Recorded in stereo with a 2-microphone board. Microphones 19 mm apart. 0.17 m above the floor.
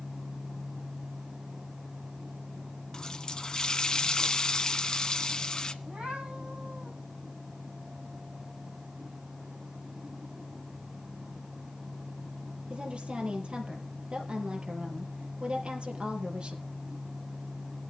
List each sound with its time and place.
2.9 s a running tap: 40° left (ahead or behind), 1.0 m
5.8 s a cat meowing: 70° right (ahead or behind), 4.5 m
12.7 s a woman speaking: 65° right (ahead or behind), 4 m